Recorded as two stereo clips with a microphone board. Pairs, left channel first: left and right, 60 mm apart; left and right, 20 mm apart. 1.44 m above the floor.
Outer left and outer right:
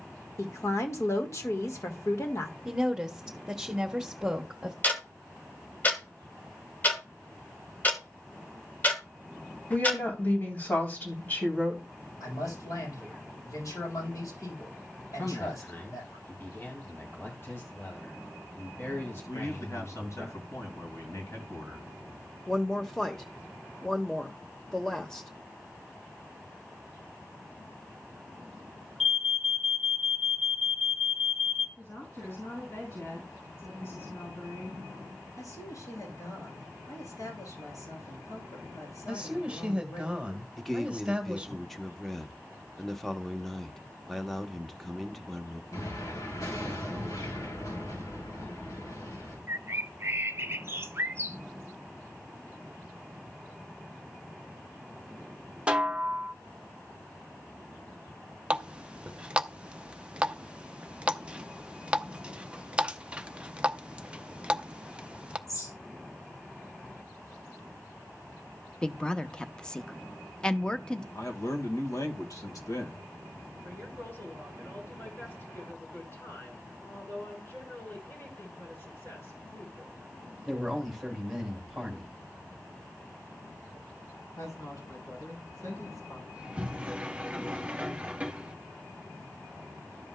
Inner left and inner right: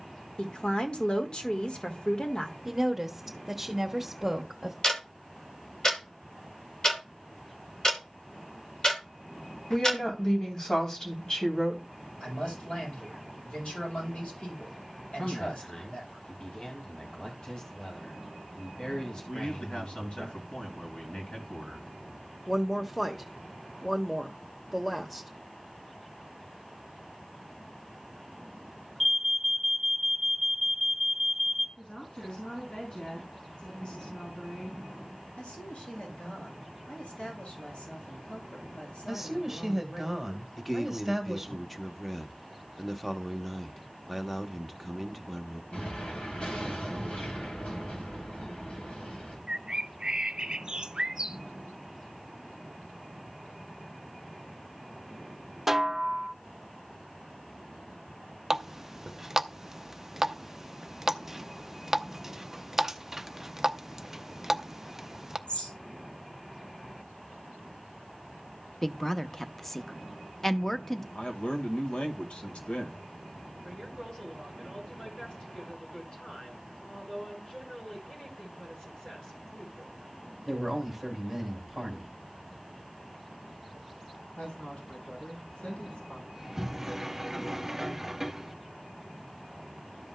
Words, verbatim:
He climbed low trees for fruit and nuts. He noticed that she never spoke of... We are not leaving Sawston, she wrote. I must land here, venture among these people, and From trust that time, he began to neglect his leather and buried his We used to have some central point where we make headquarters. One more fight. One more. The last. The doctor is not in bed yet, said Missus Melbury. As soon as she had gone, I established myself in comfort by the side As soon as she had gone, he gave me the paper which you have read, and the following night I allowed him to come into my room. Big Brother kept the secret and worked in... I have learned a new language since then. Bring your girls along, and I'll do my best to give them a good time, although I'm generally anything but a success with you girls. There were only thirty men in the party. Has not my brother sent his father?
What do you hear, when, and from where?
0.4 s a woman speaking: 55° left (ahead or behind), 1.5 m
2.6 s a woman speaking: 15° right (ahead or behind), 1.2 m
4.8 s ticking: 30° left (ahead or behind), 1.6 m
9.7 s a woman speaking: 35° left (ahead or behind), 3.5 m
12.2 s a man speaking: 70° left (ahead or behind), 8 m
15.2 s a man speaking: 40° left (ahead or behind), 1.9 m
19.3 s a man speaking: 60° left (ahead or behind), 2.5 m
22.5 s a woman speaking: 10° left (ahead or behind), 0.9 m
29.0 s an alarm: 5° right (ahead or behind), 0.9 m
31.8 s a woman speaking: 45° left (ahead or behind), 5 m
35.4 s a woman speaking: 75° left (ahead or behind), 6.5 m
39.1 s a woman speaking: 15° right (ahead or behind), 1.7 m
40.6 s a man speaking: 5° left (ahead or behind), 0.9 m
45.7 s an explosion: 75° left (ahead or behind), 4 m
49.5 s a bird: 45° right (ahead or behind), 0.6 m
55.7 s a snare drum: 20° right (ahead or behind), 0.7 m
58.5 s a running tap: 20° right (ahead or behind), 0.5 m
65.5 s a bird: 70° left (ahead or behind), 5.5 m
68.8 s a woman speaking: 15° left (ahead or behind), 0.7 m
71.1 s a man speaking: 75° left (ahead or behind), 1.7 m
73.6 s a woman speaking: 45° left (ahead or behind), 4.5 m
80.5 s a man speaking: centre (ahead or behind), 3 m
84.4 s a woman speaking: 80° left, 4 m
86.3 s a sliding door: 20° right (ahead or behind), 2.5 m